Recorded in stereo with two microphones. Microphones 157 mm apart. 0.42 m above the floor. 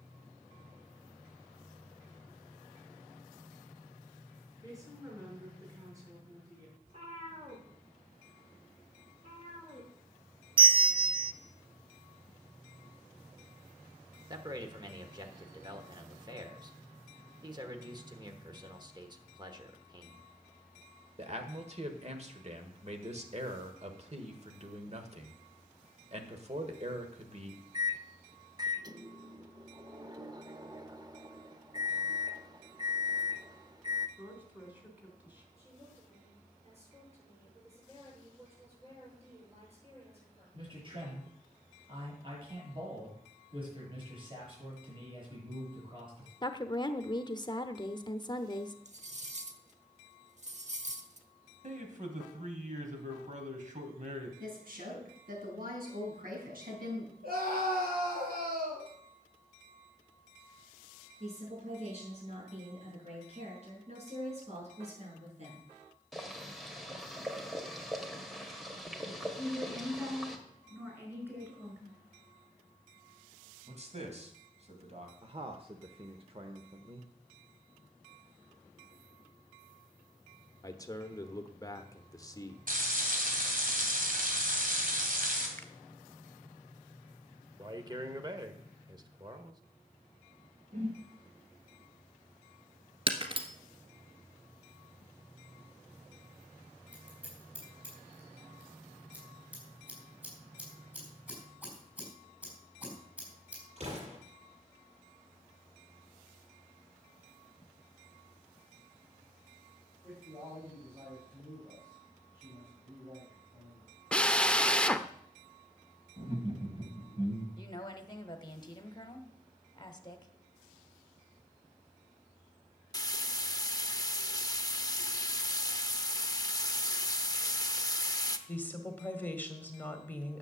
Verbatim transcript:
Mason remembered the Council of Nadia. Ow! Ow! Separated from any objective development of affairs, these are reduced to mere personal states of pleasure or pain. The Admiralty of Amsterdam made this error a plea for doing nothing, and before the error could be George Thresher kept the ship. She looked at me and spoke to me with a severity which was rare indeed in my experience with her. Mister Trent, I, I can't bowl, whispered Mister Sapsworth to me as we moved across the... Doctor Brand would read you Saturdays and Sundays. Save for the three years of her brother's short marriage. This showed that the wise old crayfish had been... Ah! These simple privations not being of a grave character, no serious fault was found with them. Neither impact nor any great outcome. What's this? Said the doctor. Aha, said the Phoenix triumphantly. I turned and looked back at the sea. Why are you carrying the bag, Mister Quarles? Mm. If theology desires to move us, she must be right. Do you know anything about the Antietam, Colonel? Asked Dick. These simple privations not being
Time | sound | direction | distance
4.6 | a woman speaking | 25° right (ahead or behind) | 7 m
6.8 | a cat meowing | 45° right (ahead or behind) | 7.5 m
10.6 | a bell | 35° right (ahead or behind) | 0.6 m
14.3 | a man speaking | 30° right (ahead or behind) | 1.3 m
21.2 | a man speaking | 45° right (ahead or behind) | 1.6 m
27.7 | a microwave | 25° right (ahead or behind) | 0.7 m
34.2 | a woman speaking | 15° right (ahead or behind) | 3 m
35.6 | a woman speaking | 45° right (ahead or behind) | 9 m
40.5 | a man speaking | 35° right (ahead or behind) | 8 m
46.4 | a woman speaking | 30° left (ahead or behind) | 0.8 m
48.9 | cutlery clinking | 50° right (ahead or behind) | 0.9 m
51.6 | a man speaking | 55° right (ahead or behind) | 3 m
54.4 | a woman speaking | 75° right (ahead or behind) | 4.5 m
57.2 | a scream | 80° right | 5.5 m
61.2 | a woman speaking | 50° right (ahead or behind) | 6 m
66.1 | boiling | centre (ahead or behind) | 1.8 m
69.4 | a woman speaking | 15° right (ahead or behind) | 5.5 m
73.7 | a man speaking | 45° right (ahead or behind) | 2.5 m
75.2 | a man speaking | 40° right (ahead or behind) | 0.9 m
80.6 | a man speaking | 25° left (ahead or behind) | 0.8 m
82.7 | frying | 65° right (ahead or behind) | 2.5 m
85.6 | a finger snap | 15° left (ahead or behind) | 0.6 m
87.6 | a man speaking | 30° right (ahead or behind) | 1.1 m
90.7 | a whoosh | 55° right (ahead or behind) | 3.5 m
93.1 | breaking glass | 40° right (ahead or behind) | 1.1 m
96.9 | scissors | 10° right (ahead or behind) | 4.5 m
103.8 | an explosion | 45° right (ahead or behind) | 8.5 m
110.0 | a man speaking | 15° right (ahead or behind) | 3 m
114.1 | a drill | 5° left (ahead or behind) | 0.6 m
116.2 | laughter | 35° right (ahead or behind) | 2 m
117.6 | a woman speaking | 30° left (ahead or behind) | 1.1 m
122.9 | frying | 25° left (ahead or behind) | 0.7 m
128.5 | a woman speaking | 10° left (ahead or behind) | 1.6 m